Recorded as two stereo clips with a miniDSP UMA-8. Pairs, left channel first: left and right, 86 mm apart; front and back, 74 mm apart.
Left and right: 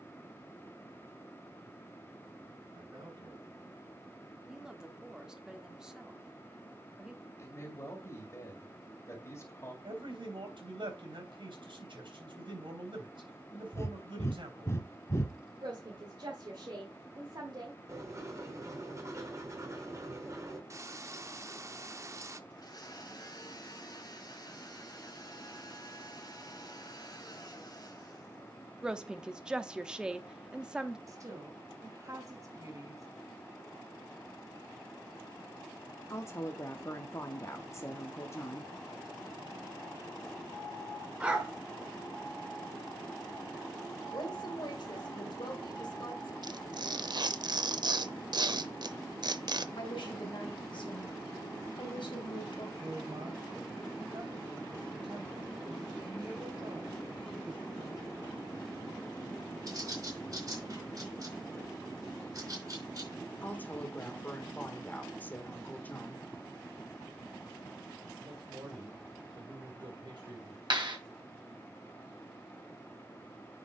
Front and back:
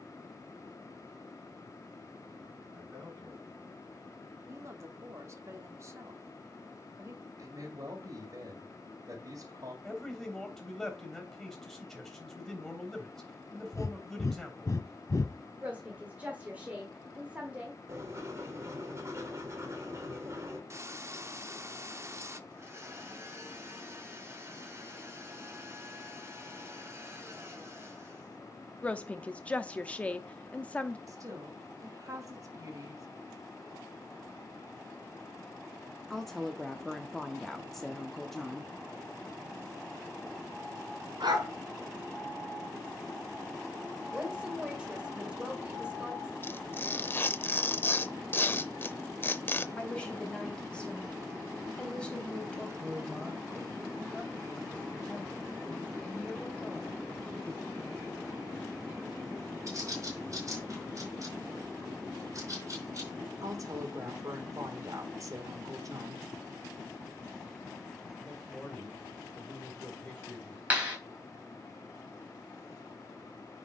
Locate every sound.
2.7 s a man speaking: 125° right, 5 m; by 4.4 s 120° right, 4 m
4.5 s a woman speaking: 170° right, 1.3 m
7.4 s a man speaking: 140° left, 2 m
9.8 s a man speaking: 85° right, 3.5 m
13.7 s breathing: 35° left, 0.6 m
15.6 s a woman speaking: 115° right, 1.4 m
17.9 s writing: 140° right, 2 m
20.7 s frying: 140° right, 0.7 m
22.5 s a blender: 125° left, 1.8 m
28.8 s a woman speaking: 30° right, 0.7 m
31.1 s a woman speaking: 140° right, 3 m
36.1 s a woman speaking: 85° left, 0.7 m
41.2 s a dog barking: 165° right, 2.5 m
44.1 s a woman speaking: 105° left, 2.5 m
46.4 s tearing paper: 60° right, 0.5 m
49.8 s a woman speaking: 75° left, 3.5 m
52.8 s a woman speaking: 80° right, 2.5 m
59.7 s a bird: 135° right, 4.5 m
63.4 s a woman speaking: 155° left, 1.8 m
68.2 s a man speaking: 85° right, 2.5 m
70.7 s a clap: 110° right, 3.5 m